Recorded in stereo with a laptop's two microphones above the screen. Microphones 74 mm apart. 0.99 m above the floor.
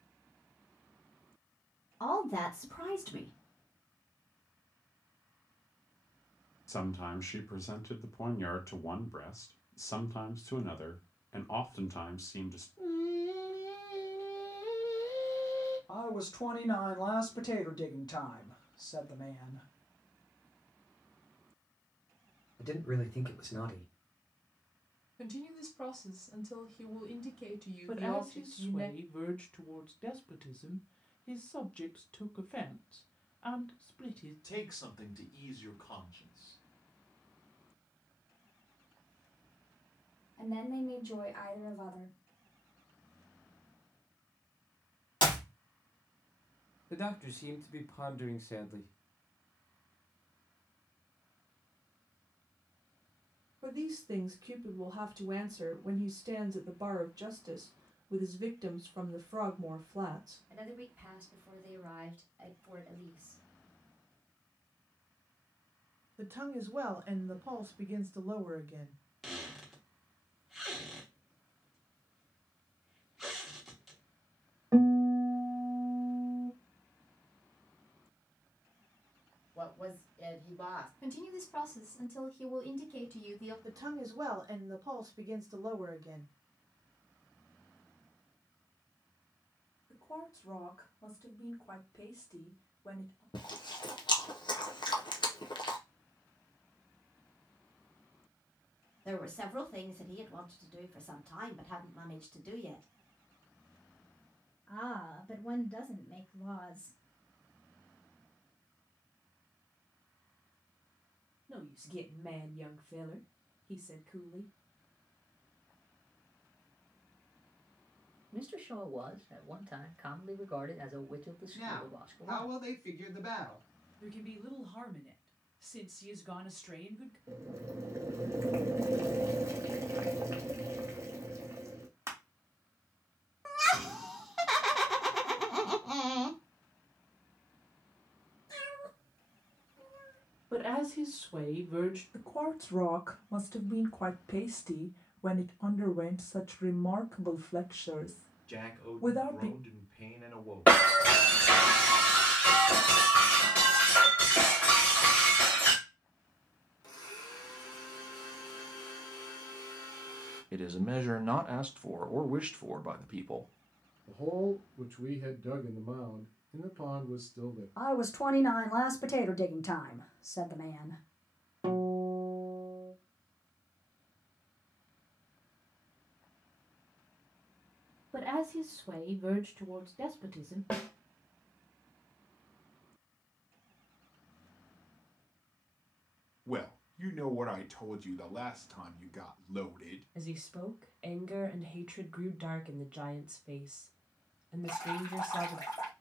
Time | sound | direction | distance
2.0 | a woman speaking | 45° left (ahead or behind) | 0.8 m
6.7 | a man speaking | 45° left (ahead or behind) | 0.8 m
12.8 | singing | 40° left (ahead or behind) | 0.6 m
15.9 | a woman speaking | 65° left (ahead or behind) | 1.1 m
22.6 | a man speaking | 45° left (ahead or behind) | 1.2 m
25.2 | a woman speaking | 15° left (ahead or behind) | 1.3 m
27.9 | a woman speaking | 15° left (ahead or behind) | 0.5 m
34.4 | a man speaking | 65° left (ahead or behind) | 1.3 m
40.4 | a woman speaking | 65° left (ahead or behind) | 1.6 m
45.2 | a clap | 85° left | 1.2 m
46.9 | a man speaking | 35° left (ahead or behind) | 0.6 m
53.6 | a woman speaking | 60° right (ahead or behind) | 1.1 m
60.5 | a woman speaking | 20° right (ahead or behind) | 1.2 m
66.2 | a woman speaking | 30° right (ahead or behind) | 0.6 m
69.2 | a squeak | centre (ahead or behind) | 1.1 m
74.7 | a guitar | 45° right (ahead or behind) | 0.9 m
79.5 | a woman speaking | 20° left (ahead or behind) | 1.2 m
81.0 | a woman speaking | 20° left (ahead or behind) | 1.5 m
83.6 | a woman speaking | 55° right (ahead or behind) | 0.9 m
89.9 | a woman speaking | 50° left (ahead or behind) | 1.4 m
93.3 | chewing | 85° left | 0.6 m
99.0 | a woman speaking | 15° left (ahead or behind) | 1.3 m
104.7 | a woman speaking | 15° left (ahead or behind) | 0.7 m
111.5 | a woman speaking | 5° right (ahead or behind) | 0.6 m
118.3 | a man speaking | 20° right (ahead or behind) | 1.1 m
121.5 | a woman speaking | 60° left (ahead or behind) | 1.9 m
124.0 | a woman speaking | centre (ahead or behind) | 1.3 m
127.3 | boiling | 40° right (ahead or behind) | 0.5 m
132.1 | crushing | 40° right (ahead or behind) | 1.1 m
133.4 | laughter | centre (ahead or behind) | 0.6 m
138.5 | a cat meowing | 60° left (ahead or behind) | 1.6 m
140.5 | a woman speaking | 10° right (ahead or behind) | 1.2 m
142.1 | a woman speaking | 40° left (ahead or behind) | 0.8 m
148.5 | a man speaking | 15° left (ahead or behind) | 1.3 m
150.7 | breaking glass | 20° left (ahead or behind) | 1.3 m
156.8 | a blender | 65° left (ahead or behind) | 0.9 m
160.5 | a man speaking | 15° right (ahead or behind) | 0.6 m
164.1 | a man speaking | 35° right (ahead or behind) | 0.7 m
167.8 | a woman speaking | 40° left (ahead or behind) | 0.6 m
171.6 | a guitar | 80° right | 0.6 m
178.1 | a woman speaking | 30° right (ahead or behind) | 0.6 m
180.7 | a snare drum | 20° left (ahead or behind) | 1.3 m
186.5 | a man speaking | centre (ahead or behind) | 0.8 m
190.2 | a woman speaking | 15° right (ahead or behind) | 1.1 m
194.6 | dripping | 65° left (ahead or behind) | 1.4 m